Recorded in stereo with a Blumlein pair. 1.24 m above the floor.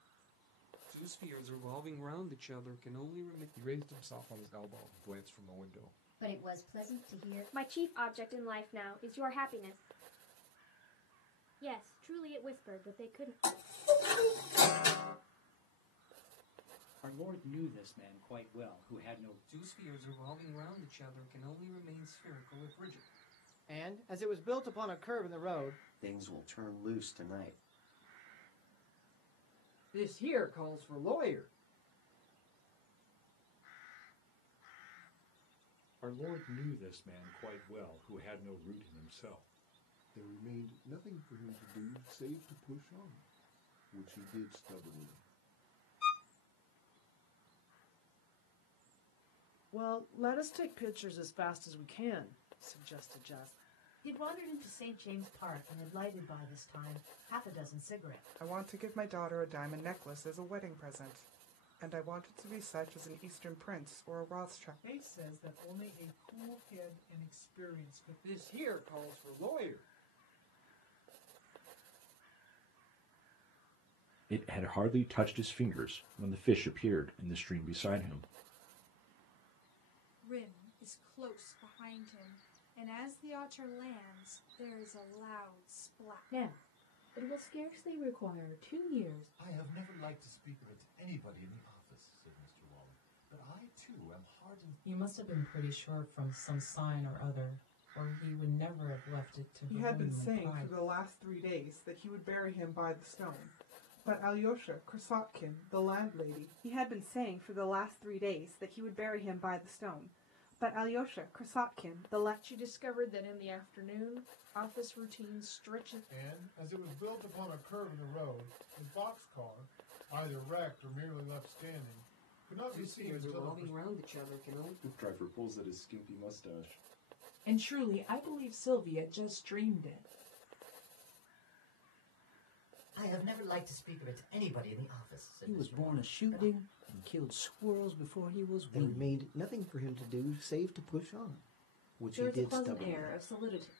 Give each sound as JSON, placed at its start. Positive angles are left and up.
{"t": 0.9, "sound": "a man speaking", "azimuth_deg": -65, "distance_m": 0.8}
{"t": 3.6, "sound": "a man speaking", "azimuth_deg": -10, "distance_m": 0.9}
{"t": 6.2, "sound": "a woman speaking", "azimuth_deg": 70, "distance_m": 1.9}
{"t": 7.5, "sound": "a woman speaking", "azimuth_deg": 15, "distance_m": 0.8}
{"t": 11.6, "sound": "a woman speaking", "azimuth_deg": -15, "distance_m": 0.7}
{"t": 13.4, "sound": "a chime", "azimuth_deg": 65, "distance_m": 1.8}
{"t": 17.0, "sound": "a man speaking", "azimuth_deg": 40, "distance_m": 1.2}
{"t": 19.5, "sound": "a man speaking", "azimuth_deg": 45, "distance_m": 1.6}
{"t": 23.7, "sound": "a man speaking", "azimuth_deg": 0, "distance_m": 0.7}
{"t": 26.0, "sound": "a man speaking", "azimuth_deg": 40, "distance_m": 1.2}
{"t": 29.9, "sound": "a woman speaking", "azimuth_deg": 40, "distance_m": 0.9}
{"t": 36.0, "sound": "a man speaking", "azimuth_deg": 15, "distance_m": 1.1}
{"t": 40.1, "sound": "a man speaking", "azimuth_deg": 25, "distance_m": 0.9}
{"t": 46.0, "sound": "a violin", "azimuth_deg": 25, "distance_m": 0.9}
{"t": 49.7, "sound": "a woman speaking", "azimuth_deg": 50, "distance_m": 0.5}
{"t": 54.0, "sound": "a woman speaking", "azimuth_deg": 70, "distance_m": 1.9}
{"t": 58.4, "sound": "a woman speaking", "azimuth_deg": -25, "distance_m": 0.7}
{"t": 64.8, "sound": "a woman speaking", "azimuth_deg": 70, "distance_m": 1.9}
{"t": 68.2, "sound": "a woman speaking", "azimuth_deg": -55, "distance_m": 0.7}
{"t": 74.3, "sound": "a man speaking", "azimuth_deg": -10, "distance_m": 0.6}
{"t": 80.2, "sound": "a woman speaking", "azimuth_deg": 40, "distance_m": 1.1}
{"t": 86.3, "sound": "a woman speaking", "azimuth_deg": 45, "distance_m": 0.9}
{"t": 89.4, "sound": "a man speaking", "azimuth_deg": 70, "distance_m": 1.9}
{"t": 94.8, "sound": "a woman speaking", "azimuth_deg": 65, "distance_m": 1.8}
{"t": 99.7, "sound": "a woman speaking", "azimuth_deg": 50, "distance_m": 0.8}
{"t": 106.6, "sound": "a woman speaking", "azimuth_deg": 5, "distance_m": 0.7}
{"t": 112.4, "sound": "a woman speaking", "azimuth_deg": 40, "distance_m": 0.8}
{"t": 116.1, "sound": "a man speaking", "azimuth_deg": 65, "distance_m": 1.8}
{"t": 122.7, "sound": "a man speaking", "azimuth_deg": 55, "distance_m": 1.0}
{"t": 124.8, "sound": "a man speaking", "azimuth_deg": 50, "distance_m": 1.4}
{"t": 127.5, "sound": "a woman speaking", "azimuth_deg": 45, "distance_m": 0.9}
{"t": 133.0, "sound": "a man speaking", "azimuth_deg": 65, "distance_m": 1.8}
{"t": 135.5, "sound": "a man speaking", "azimuth_deg": 55, "distance_m": 0.6}
{"t": 138.7, "sound": "a man speaking", "azimuth_deg": 10, "distance_m": 0.9}
{"t": 142.2, "sound": "a woman speaking", "azimuth_deg": 55, "distance_m": 1.4}